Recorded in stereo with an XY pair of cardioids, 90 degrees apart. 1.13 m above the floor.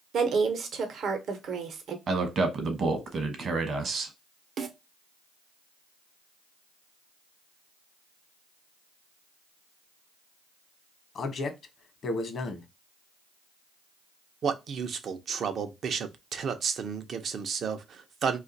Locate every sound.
0.1 s a woman speaking: 65° right, 0.9 m
2.1 s a man speaking: 55° right, 1.2 m
4.6 s a snare drum: 55° right, 0.7 m
11.2 s a man speaking: 55° left, 0.9 m
14.4 s a man speaking: 60° right, 0.6 m